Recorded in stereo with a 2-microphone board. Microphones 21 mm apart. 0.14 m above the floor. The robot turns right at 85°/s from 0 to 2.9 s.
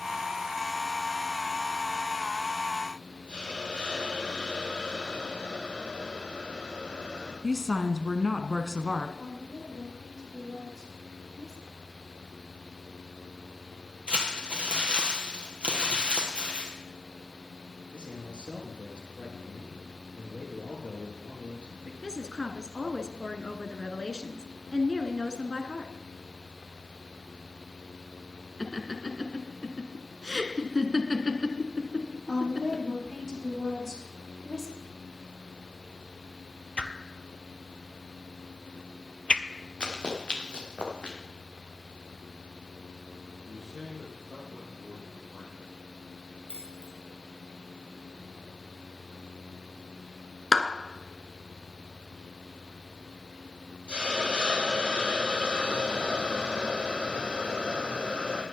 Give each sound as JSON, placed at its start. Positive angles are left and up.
{"t": 3.3, "sound": "a hiss", "side_deg": 70, "distance_m": 4.5}
{"t": 7.4, "sound": "a woman speaking", "side_deg": -20, "distance_m": 1.1}
{"t": 9.2, "sound": "a woman speaking", "side_deg": 30, "distance_m": 5.5}
{"t": 14.1, "sound": "crumpling", "side_deg": -70, "distance_m": 3.0}
{"t": 17.9, "sound": "a man speaking", "side_deg": -55, "distance_m": 3.0}
{"t": 22.0, "sound": "a woman speaking", "side_deg": 35, "distance_m": 1.4}
{"t": 28.6, "sound": "laughter", "side_deg": -25, "distance_m": 1.7}
{"t": 32.3, "sound": "a woman speaking", "side_deg": 25, "distance_m": 8.5}
{"t": 36.8, "sound": "a whoosh", "side_deg": 50, "distance_m": 0.8}
{"t": 39.8, "sound": "running footsteps", "side_deg": 50, "distance_m": 3.5}
{"t": 43.5, "sound": "a man speaking", "side_deg": 5, "distance_m": 6.5}
{"t": 46.5, "sound": "keys jangling", "side_deg": 60, "distance_m": 3.0}
{"t": 50.5, "sound": "a clap", "side_deg": 25, "distance_m": 1.3}
{"t": 53.9, "sound": "a hiss", "side_deg": -65, "distance_m": 3.0}